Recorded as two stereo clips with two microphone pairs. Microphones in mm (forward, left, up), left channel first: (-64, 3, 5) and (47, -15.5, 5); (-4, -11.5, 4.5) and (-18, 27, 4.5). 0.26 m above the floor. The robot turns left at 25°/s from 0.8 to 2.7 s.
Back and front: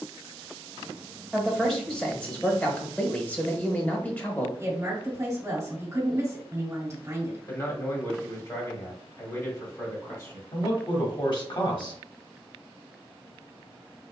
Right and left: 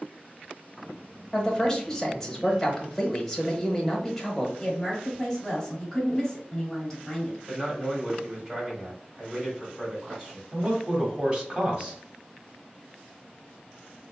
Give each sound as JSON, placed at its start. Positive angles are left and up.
{"t": 1.3, "sound": "a man speaking", "azimuth_deg": -105, "distance_m": 0.9}
{"t": 4.6, "sound": "a woman speaking", "azimuth_deg": -10, "distance_m": 1.5}
{"t": 7.5, "sound": "a man speaking", "azimuth_deg": 165, "distance_m": 1.4}
{"t": 10.5, "sound": "a man speaking", "azimuth_deg": 170, "distance_m": 1.4}